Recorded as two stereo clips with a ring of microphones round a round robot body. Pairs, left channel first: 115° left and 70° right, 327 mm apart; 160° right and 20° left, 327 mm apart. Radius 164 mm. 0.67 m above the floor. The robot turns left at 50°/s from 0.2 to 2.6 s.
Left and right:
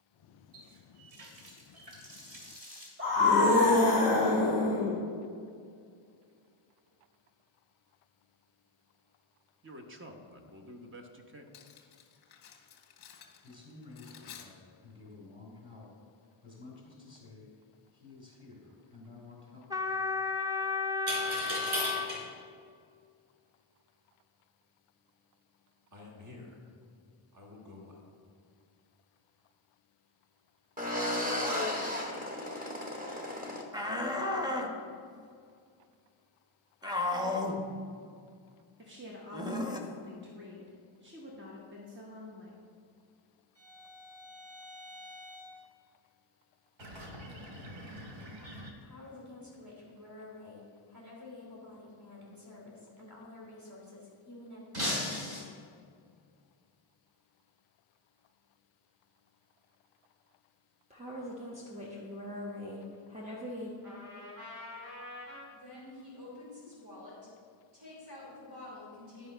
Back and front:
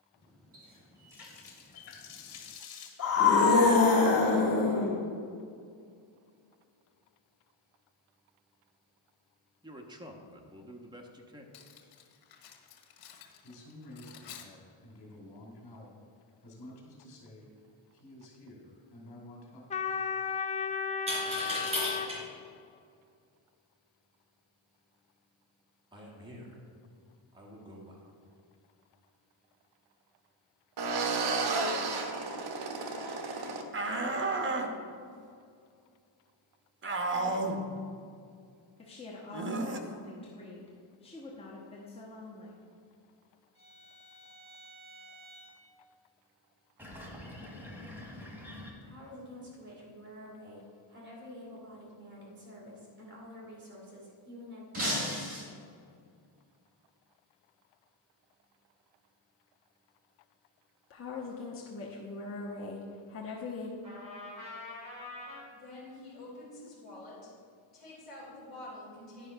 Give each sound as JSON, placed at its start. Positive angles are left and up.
{"t": 0.5, "sound": "a running tap", "azimuth_deg": -30, "distance_m": 2.0}
{"t": 3.0, "sound": "a scream", "azimuth_deg": -115, "distance_m": 2.0}
{"t": 9.6, "sound": "a man speaking", "azimuth_deg": -45, "distance_m": 0.8}
{"t": 11.5, "sound": "cutlery clinking", "azimuth_deg": 175, "distance_m": 1.2}
{"t": 13.4, "sound": "a man speaking", "azimuth_deg": -135, "distance_m": 2.5}
{"t": 19.7, "sound": "a trumpet", "azimuth_deg": -130, "distance_m": 0.5}
{"t": 21.1, "sound": "a dropped coin", "azimuth_deg": -50, "distance_m": 3.5}
{"t": 25.9, "sound": "a man speaking", "azimuth_deg": -50, "distance_m": 1.5}
{"t": 30.8, "sound": "a drill", "azimuth_deg": 0, "distance_m": 0.9}
{"t": 33.7, "sound": "a shout", "azimuth_deg": 0, "distance_m": 0.9}
{"t": 38.8, "sound": "a woman speaking", "azimuth_deg": -95, "distance_m": 1.1}
{"t": 43.5, "sound": "a violin", "azimuth_deg": -90, "distance_m": 1.5}
{"t": 46.8, "sound": "a bird", "azimuth_deg": -60, "distance_m": 1.2}
{"t": 48.8, "sound": "a woman speaking", "azimuth_deg": -35, "distance_m": 3.0}
{"t": 54.7, "sound": "breaking glass", "azimuth_deg": -45, "distance_m": 3.5}
{"t": 60.9, "sound": "a woman speaking", "azimuth_deg": -130, "distance_m": 1.0}
{"t": 63.8, "sound": "a trumpet", "azimuth_deg": -50, "distance_m": 3.0}
{"t": 65.5, "sound": "a woman speaking", "azimuth_deg": -95, "distance_m": 3.0}